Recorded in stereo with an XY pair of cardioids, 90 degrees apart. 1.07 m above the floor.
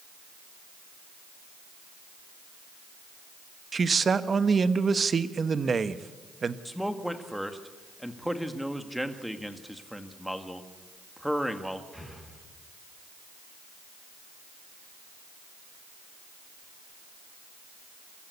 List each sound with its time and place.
3.7 s a man speaking: 40° right, 1.1 m
6.7 s a man speaking: straight ahead, 1.8 m
11.9 s breathing: 5° right, 9 m